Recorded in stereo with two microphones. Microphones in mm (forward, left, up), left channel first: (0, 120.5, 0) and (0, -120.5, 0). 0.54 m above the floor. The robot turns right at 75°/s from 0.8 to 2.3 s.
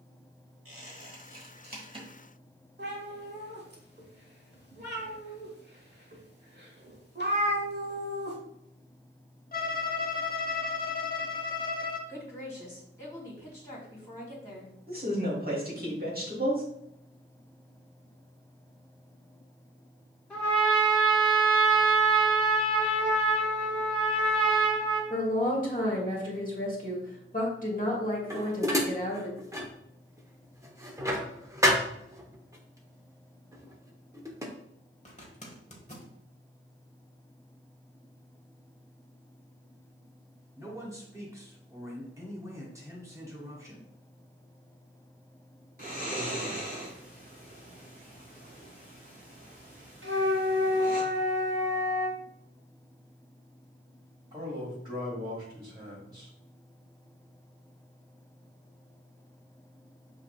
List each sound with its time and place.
0.7 s a squeak: 65° right (ahead or behind), 1.4 m; by 2.1 s 15° right (ahead or behind), 1.4 m
2.8 s a cat meowing: 45° right (ahead or behind), 1.1 m
9.5 s a violin: 40° left (ahead or behind), 0.7 m
12.1 s a woman speaking: 10° left (ahead or behind), 2.0 m
14.9 s a woman speaking: 40° right (ahead or behind), 1.4 m
20.3 s a trumpet: 5° left (ahead or behind), 1.5 m
25.1 s a woman speaking: 35° left (ahead or behind), 1.4 m
28.3 s dishes clattering: 15° right (ahead or behind), 0.6 m
35.0 s a zipper: 30° left (ahead or behind), 1.0 m
40.6 s a man speaking: 15° right (ahead or behind), 1.3 m
45.8 s snoring: 35° right (ahead or behind), 1.6 m
50.0 s a flute: 50° right (ahead or behind), 0.9 m
54.3 s a man speaking: 20° right (ahead or behind), 1.2 m